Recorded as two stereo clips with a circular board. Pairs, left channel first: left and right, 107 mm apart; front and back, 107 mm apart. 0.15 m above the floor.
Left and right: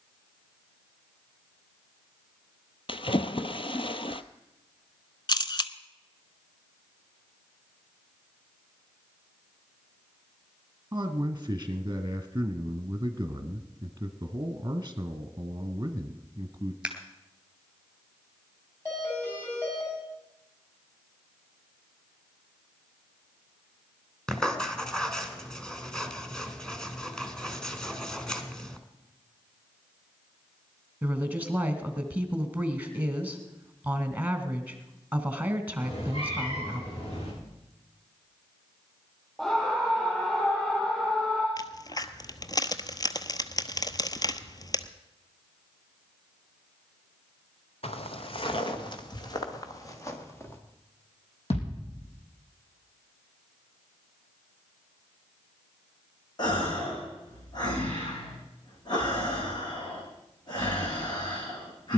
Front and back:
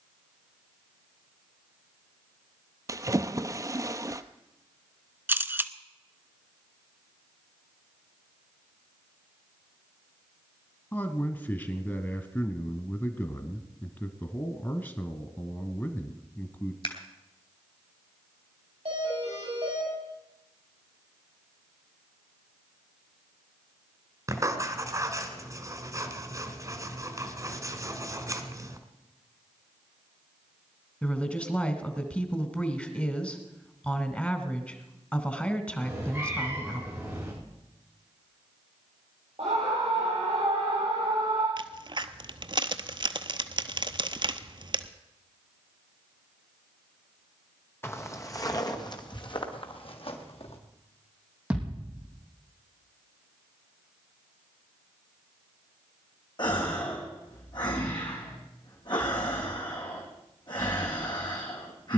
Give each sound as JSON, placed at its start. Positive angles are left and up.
{"t": 2.9, "sound": "a splash", "azimuth_deg": 125, "distance_m": 0.7}
{"t": 5.3, "sound": "a camera shutter", "azimuth_deg": 115, "distance_m": 0.6}
{"t": 10.9, "sound": "a man speaking", "azimuth_deg": -50, "distance_m": 1.3}
{"t": 16.8, "sound": "scissors", "azimuth_deg": -10, "distance_m": 2.5}
{"t": 18.9, "sound": "a doorbell", "azimuth_deg": 160, "distance_m": 7.5}
{"t": 24.3, "sound": "writing", "azimuth_deg": 165, "distance_m": 1.6}
{"t": 31.0, "sound": "a woman speaking", "azimuth_deg": -50, "distance_m": 1.4}
{"t": 35.8, "sound": "a cat meowing", "azimuth_deg": 110, "distance_m": 7.0}
{"t": 39.4, "sound": "a scream", "azimuth_deg": 175, "distance_m": 5.0}
{"t": 41.6, "sound": "a crack", "azimuth_deg": 140, "distance_m": 0.7}
{"t": 47.8, "sound": "footsteps", "azimuth_deg": 65, "distance_m": 2.0}
{"t": 51.5, "sound": "a thud", "azimuth_deg": 100, "distance_m": 3.5}
{"t": 56.4, "sound": "a gasp", "azimuth_deg": 45, "distance_m": 4.5}